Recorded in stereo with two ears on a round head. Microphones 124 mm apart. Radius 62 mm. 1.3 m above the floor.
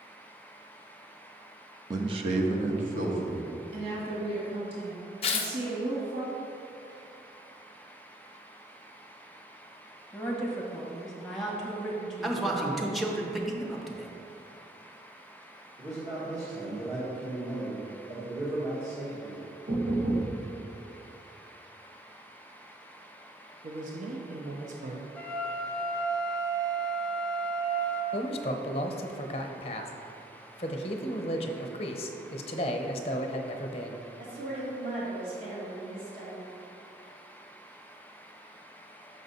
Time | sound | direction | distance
1.9 | a man speaking | 25° right (ahead or behind) | 0.6 m
3.7 | a woman speaking | 65° right (ahead or behind) | 1.8 m
5.2 | tearing paper | 45° left (ahead or behind) | 0.5 m
10.1 | a woman speaking | centre (ahead or behind) | 1.4 m
12.2 | a man speaking | centre (ahead or behind) | 0.8 m
15.8 | a man speaking | 25° right (ahead or behind) | 1.2 m
19.7 | knocking | 80° right | 1.3 m
23.6 | a man speaking | 55° right (ahead or behind) | 0.7 m
25.1 | a flute | 5° left (ahead or behind) | 0.7 m
28.1 | a man speaking | 45° left (ahead or behind) | 0.7 m
34.2 | a woman speaking | 40° right (ahead or behind) | 2 m